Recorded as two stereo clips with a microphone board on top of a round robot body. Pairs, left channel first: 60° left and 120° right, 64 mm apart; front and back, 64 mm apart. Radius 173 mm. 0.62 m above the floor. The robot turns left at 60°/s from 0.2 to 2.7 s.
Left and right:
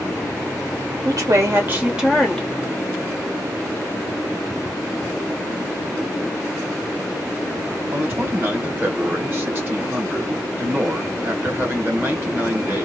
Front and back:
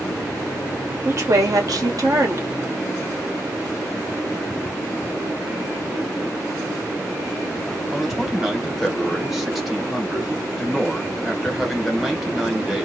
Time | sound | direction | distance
1.1 | a woman speaking | 135° right | 1.3 m
7.9 | a man speaking | 95° right | 1.4 m